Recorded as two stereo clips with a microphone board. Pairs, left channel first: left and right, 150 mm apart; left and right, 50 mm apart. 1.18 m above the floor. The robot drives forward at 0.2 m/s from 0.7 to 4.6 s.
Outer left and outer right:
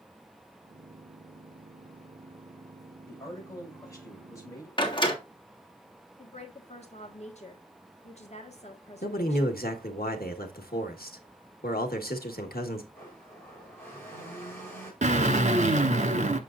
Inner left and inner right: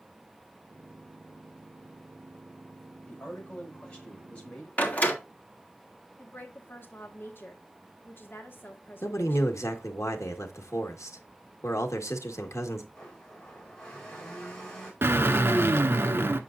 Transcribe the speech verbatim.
The article in question was made to break the first law of nature, which is that of self-preservation. Nobody knew exactly why they had left the forest, where all their sisters and cousins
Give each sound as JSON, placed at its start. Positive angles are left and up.
{"t": 3.1, "sound": "a man speaking", "side_deg": 25, "distance_m": 5.5}
{"t": 4.8, "sound": "a door slam", "side_deg": 35, "distance_m": 1.7}
{"t": 6.2, "sound": "a woman speaking", "side_deg": 45, "distance_m": 1.5}
{"t": 9.0, "sound": "a man speaking", "side_deg": 90, "distance_m": 1.5}
{"t": 12.9, "sound": "a blender", "side_deg": 15, "distance_m": 4.0}
{"t": 15.0, "sound": "a drill", "side_deg": -50, "distance_m": 1.0}